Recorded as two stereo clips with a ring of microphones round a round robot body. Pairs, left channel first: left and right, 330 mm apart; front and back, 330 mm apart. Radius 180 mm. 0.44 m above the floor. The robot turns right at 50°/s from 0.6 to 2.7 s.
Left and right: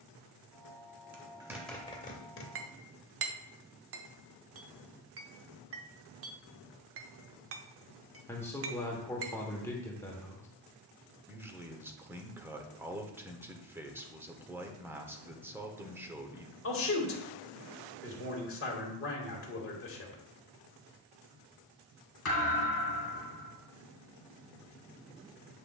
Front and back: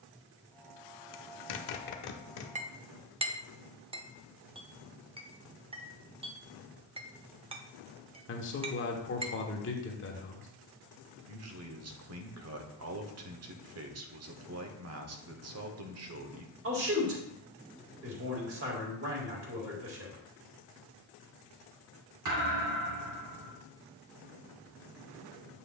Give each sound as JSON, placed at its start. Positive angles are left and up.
{"t": 1.1, "sound": "a zipper", "azimuth_deg": -25, "distance_m": 0.9}
{"t": 2.5, "sound": "a clink", "azimuth_deg": -120, "distance_m": 0.8}
{"t": 8.3, "sound": "a man speaking", "azimuth_deg": 15, "distance_m": 1.2}
{"t": 11.3, "sound": "a man speaking", "azimuth_deg": -170, "distance_m": 1.1}
{"t": 16.6, "sound": "a man speaking", "azimuth_deg": 135, "distance_m": 2.0}
{"t": 22.2, "sound": "a thud", "azimuth_deg": 135, "distance_m": 3.0}